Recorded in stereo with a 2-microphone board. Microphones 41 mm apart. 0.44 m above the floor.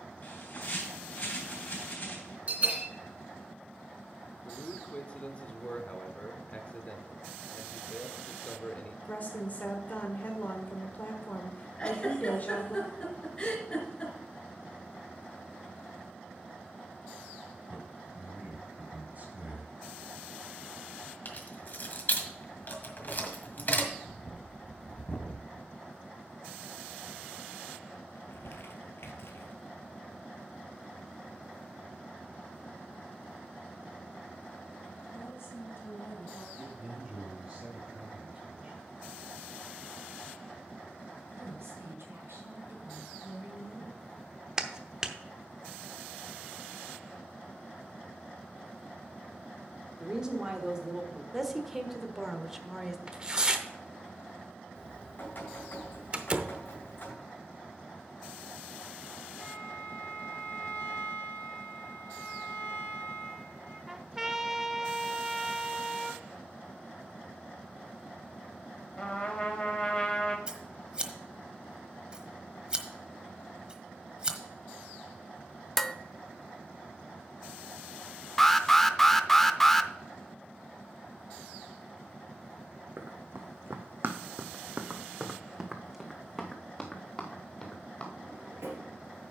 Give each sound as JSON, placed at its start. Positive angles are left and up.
{"t": 0.2, "sound": "a bird", "side_deg": 50, "distance_m": 3.5}
{"t": 2.5, "sound": "a bell", "side_deg": -30, "distance_m": 2.5}
{"t": 4.5, "sound": "a man speaking", "side_deg": 35, "distance_m": 1.1}
{"t": 9.1, "sound": "a woman speaking", "side_deg": 45, "distance_m": 1.1}
{"t": 11.8, "sound": "a giggle", "side_deg": 20, "distance_m": 3.0}
{"t": 17.7, "sound": "a man speaking", "side_deg": -45, "distance_m": 2.5}
{"t": 21.2, "sound": "keys jangling", "side_deg": 45, "distance_m": 1.8}
{"t": 24.0, "sound": "breathing", "side_deg": 40, "distance_m": 1.3}
{"t": 28.1, "sound": "crumpling", "side_deg": 70, "distance_m": 1.5}
{"t": 35.1, "sound": "a woman speaking", "side_deg": 70, "distance_m": 3.5}
{"t": 36.5, "sound": "a man speaking", "side_deg": -20, "distance_m": 3.5}
{"t": 41.3, "sound": "a woman speaking", "side_deg": -75, "distance_m": 4.0}
{"t": 44.6, "sound": "a clap", "side_deg": -15, "distance_m": 0.9}
{"t": 50.0, "sound": "a woman speaking", "side_deg": -20, "distance_m": 1.3}
{"t": 51.3, "sound": "a woman speaking", "side_deg": -5, "distance_m": 1.2}
{"t": 53.1, "sound": "tearing paper", "side_deg": -20, "distance_m": 1.0}
{"t": 54.8, "sound": "dripping", "side_deg": 60, "distance_m": 3.5}
{"t": 56.1, "sound": "a door slam", "side_deg": -25, "distance_m": 0.7}
{"t": 59.4, "sound": "a violin", "side_deg": 50, "distance_m": 4.0}
{"t": 63.9, "sound": "a trumpet", "side_deg": -10, "distance_m": 0.7}
{"t": 69.0, "sound": "a trumpet", "side_deg": 25, "distance_m": 2.0}
{"t": 70.5, "sound": "scissors", "side_deg": -25, "distance_m": 1.2}
{"t": 75.8, "sound": "dishes clattering", "side_deg": 10, "distance_m": 0.5}
{"t": 78.4, "sound": "an alarm", "side_deg": 5, "distance_m": 0.5}
{"t": 83.0, "sound": "running footsteps", "side_deg": -75, "distance_m": 1.5}
{"t": 88.2, "sound": "a drawer", "side_deg": -75, "distance_m": 3.0}